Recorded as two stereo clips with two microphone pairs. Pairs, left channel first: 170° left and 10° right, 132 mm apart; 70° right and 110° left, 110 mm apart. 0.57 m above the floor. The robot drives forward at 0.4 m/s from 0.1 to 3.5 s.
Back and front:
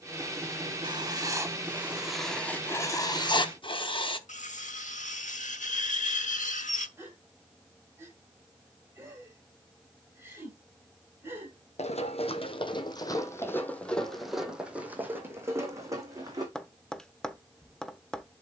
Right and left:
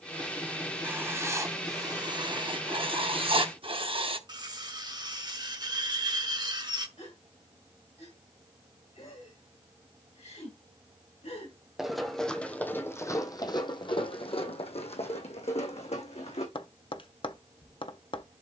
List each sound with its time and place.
0.8 s writing: 40° left, 0.9 m; by 4.2 s 135° left, 0.8 m
4.3 s cutlery clinking: 160° left, 1.0 m
7.0 s a gasp: 80° right, 2.5 m
11.8 s running footsteps: 160° right, 1.5 m; by 16.4 s 70° right, 2.5 m
16.6 s tapping: 105° right, 0.7 m